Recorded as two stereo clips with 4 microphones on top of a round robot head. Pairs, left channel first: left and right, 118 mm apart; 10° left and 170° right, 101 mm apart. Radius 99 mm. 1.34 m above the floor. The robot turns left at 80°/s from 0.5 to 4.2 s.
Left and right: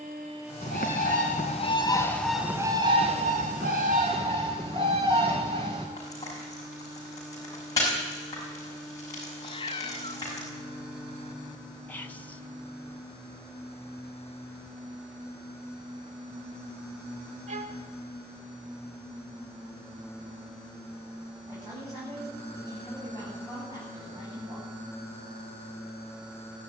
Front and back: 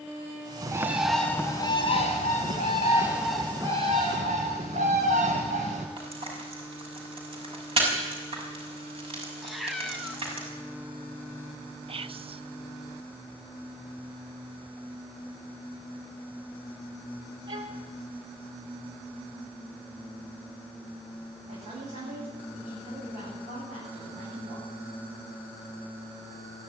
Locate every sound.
0.6 s a bird: 135° left, 2.5 m; by 5.9 s 150° right, 2.5 m
6.0 s frying: 155° left, 6 m
9.4 s a cat meowing: 95° left, 0.6 m
11.9 s whispering: 165° left, 0.8 m
17.5 s a violin: 120° right, 2 m
21.5 s a woman speaking: 155° right, 9.5 m